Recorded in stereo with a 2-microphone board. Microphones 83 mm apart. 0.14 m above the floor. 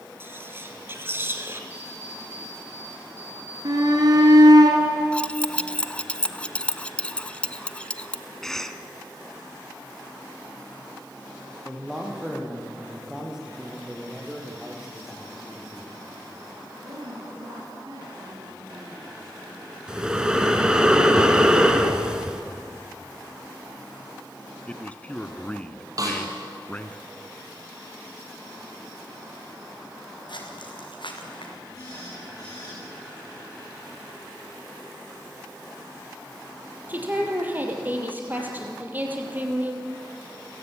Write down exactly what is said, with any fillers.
Long term, I promise to keep it whenever it helps the sound. It was pure greed, made rank. She turned her head at Davy's question and answered dreamily,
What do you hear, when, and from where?
0.2 s whispering: 30° right (ahead or behind), 2.5 m
1.7 s an alarm clock: 30° left (ahead or behind), 5 m
3.6 s a shout: 55° right (ahead or behind), 2.5 m
5.1 s cutlery clinking: 15° left (ahead or behind), 0.8 m
8.4 s a cough: 5° left (ahead or behind), 1.1 m
11.7 s a man speaking: 5° right (ahead or behind), 5.5 m
16.8 s a woman speaking: 70° right (ahead or behind), 8 m
19.9 s breathing: 10° right (ahead or behind), 1.9 m
24.7 s a man speaking: 15° left (ahead or behind), 1.1 m
26.0 s a snare drum: 45° right (ahead or behind), 4.5 m
30.3 s footsteps: 70° left (ahead or behind), 5 m; by 31.5 s 80° left, 5 m
31.7 s a phone buzzing: 50° left (ahead or behind), 7 m
36.9 s a woman speaking: 20° right (ahead or behind), 4 m